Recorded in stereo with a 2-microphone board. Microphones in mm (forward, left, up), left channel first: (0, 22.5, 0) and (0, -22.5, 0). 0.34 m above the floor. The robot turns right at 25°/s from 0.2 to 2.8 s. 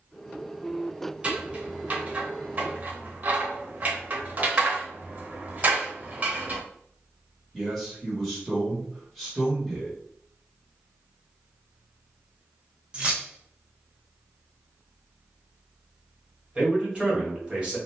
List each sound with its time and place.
1.2 s scissors: 25° right (ahead or behind), 0.6 m; by 6.6 s 40° right (ahead or behind), 0.6 m
7.5 s a man speaking: 5° left (ahead or behind), 1.1 m
12.9 s keys jangling: 25° right (ahead or behind), 0.8 m
16.6 s a man speaking: 25° right (ahead or behind), 1.7 m